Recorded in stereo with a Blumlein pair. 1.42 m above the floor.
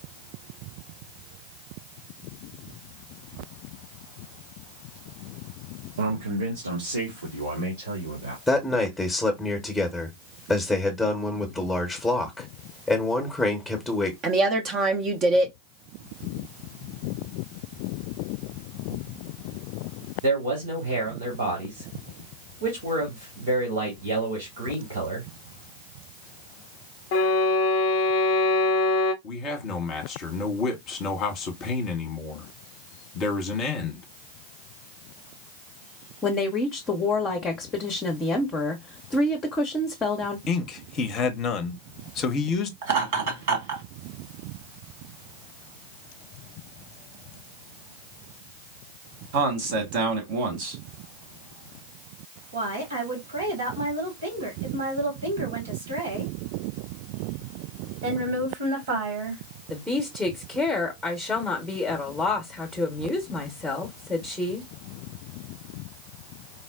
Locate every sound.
6.0 s a man speaking: 65° right, 0.6 m; by 8.4 s 75° right, 1.9 m
8.5 s a man speaking: 5° left, 0.9 m
14.2 s a woman speaking: 30° right, 0.7 m
20.2 s a man speaking: 70° right, 1.8 m
27.1 s a violin: 50° left, 0.6 m
29.2 s a man speaking: 35° left, 0.8 m
36.2 s a woman speaking: 20° left, 0.7 m
40.5 s a man speaking: 30° left, 0.7 m
42.8 s laughter: 55° right, 1.5 m
49.3 s a man speaking: 50° right, 1.3 m
52.5 s a woman speaking: 70° right, 1.8 m
58.0 s a woman speaking: 60° right, 1.5 m
59.7 s a woman speaking: 5° left, 0.9 m